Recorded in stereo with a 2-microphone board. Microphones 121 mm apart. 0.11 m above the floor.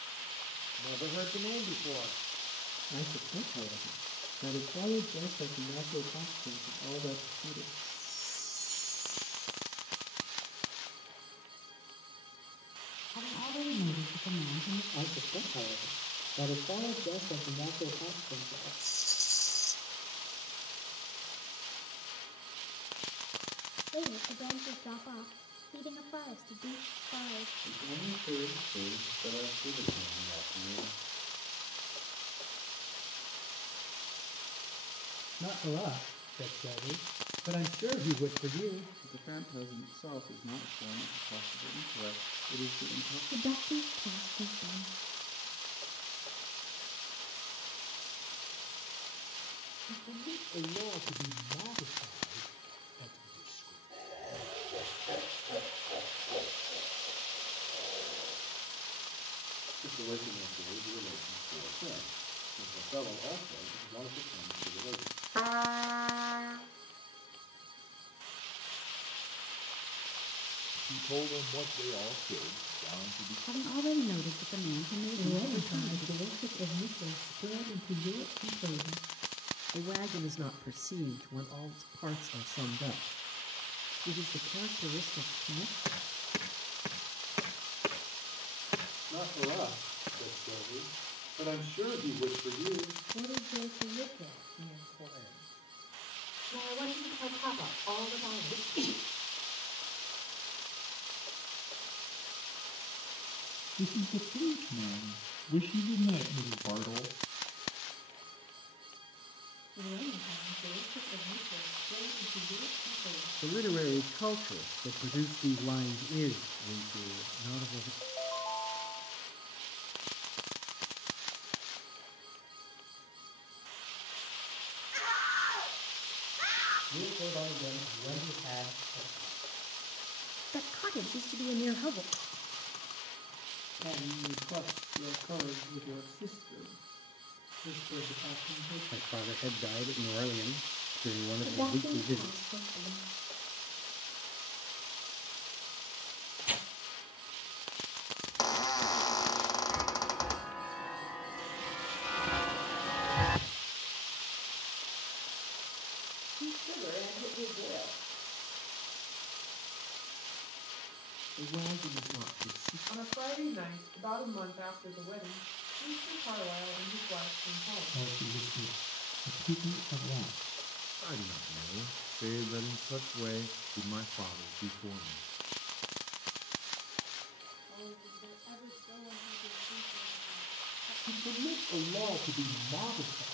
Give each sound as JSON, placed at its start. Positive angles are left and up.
{"t": 0.8, "sound": "a man speaking", "side_deg": -40, "distance_m": 3.0}
{"t": 2.9, "sound": "a man speaking", "side_deg": 25, "distance_m": 1.8}
{"t": 7.8, "sound": "a chime", "side_deg": -30, "distance_m": 8.0}
{"t": 13.1, "sound": "a woman speaking", "side_deg": 55, "distance_m": 3.0}
{"t": 14.9, "sound": "a man speaking", "side_deg": 50, "distance_m": 2.5}
{"t": 18.8, "sound": "a rattle", "side_deg": 25, "distance_m": 0.7}
{"t": 23.9, "sound": "a woman speaking", "side_deg": 35, "distance_m": 1.5}
{"t": 27.6, "sound": "a man speaking", "side_deg": -40, "distance_m": 9.5}
{"t": 29.9, "sound": "an explosion", "side_deg": 55, "distance_m": 0.6}
{"t": 35.4, "sound": "a man speaking", "side_deg": -20, "distance_m": 1.9}
{"t": 39.0, "sound": "a man speaking", "side_deg": 35, "distance_m": 1.9}
{"t": 43.3, "sound": "a woman speaking", "side_deg": -35, "distance_m": 1.2}
{"t": 49.9, "sound": "a man speaking", "side_deg": 45, "distance_m": 2.0}
{"t": 53.9, "sound": "laughter", "side_deg": -65, "distance_m": 6.0}
{"t": 59.8, "sound": "a man speaking", "side_deg": -25, "distance_m": 5.5}
{"t": 65.3, "sound": "a trumpet", "side_deg": -25, "distance_m": 1.1}
{"t": 70.8, "sound": "a man speaking", "side_deg": 20, "distance_m": 1.8}
{"t": 73.5, "sound": "a woman speaking", "side_deg": 30, "distance_m": 1.2}
{"t": 75.2, "sound": "a woman speaking", "side_deg": -30, "distance_m": 2.0}
{"t": 79.7, "sound": "a man speaking", "side_deg": -30, "distance_m": 1.4}
{"t": 85.8, "sound": "hammering", "side_deg": -25, "distance_m": 2.5}
{"t": 89.1, "sound": "a man speaking", "side_deg": -55, "distance_m": 6.5}
{"t": 93.1, "sound": "a woman speaking", "side_deg": -55, "distance_m": 3.0}
{"t": 96.5, "sound": "a woman speaking", "side_deg": -20, "distance_m": 6.5}
{"t": 98.5, "sound": "a sneeze", "side_deg": 45, "distance_m": 2.0}
{"t": 103.8, "sound": "a man speaking", "side_deg": 55, "distance_m": 2.5}
{"t": 109.8, "sound": "a woman speaking", "side_deg": -60, "distance_m": 4.0}
{"t": 113.4, "sound": "a man speaking", "side_deg": 20, "distance_m": 1.1}
{"t": 118.0, "sound": "a ringtone", "side_deg": 15, "distance_m": 1.8}
{"t": 124.9, "sound": "a scream", "side_deg": -25, "distance_m": 1.9}
{"t": 126.9, "sound": "a man speaking", "side_deg": -45, "distance_m": 6.5}
{"t": 130.5, "sound": "a woman speaking", "side_deg": 25, "distance_m": 1.3}
{"t": 132.1, "sound": "chewing", "side_deg": 65, "distance_m": 1.9}
{"t": 133.8, "sound": "a woman speaking", "side_deg": -60, "distance_m": 3.5}
{"t": 138.9, "sound": "a man speaking", "side_deg": -20, "distance_m": 1.3}
{"t": 141.4, "sound": "a woman speaking", "side_deg": -70, "distance_m": 6.0}
{"t": 146.4, "sound": "tearing paper", "side_deg": -15, "distance_m": 1.5}
{"t": 148.2, "sound": "a squeak", "side_deg": 30, "distance_m": 0.5}
{"t": 149.7, "sound": "a chime", "side_deg": 0, "distance_m": 1.4}
{"t": 156.4, "sound": "a woman speaking", "side_deg": -70, "distance_m": 6.0}
{"t": 161.4, "sound": "a man speaking", "side_deg": -65, "distance_m": 3.5}
{"t": 162.9, "sound": "a woman speaking", "side_deg": -55, "distance_m": 7.5}
{"t": 167.9, "sound": "a man speaking", "side_deg": 55, "distance_m": 2.5}
{"t": 171.0, "sound": "a man speaking", "side_deg": -15, "distance_m": 1.3}
{"t": 177.7, "sound": "a woman speaking", "side_deg": -65, "distance_m": 4.0}
{"t": 181.1, "sound": "a man speaking", "side_deg": -40, "distance_m": 4.0}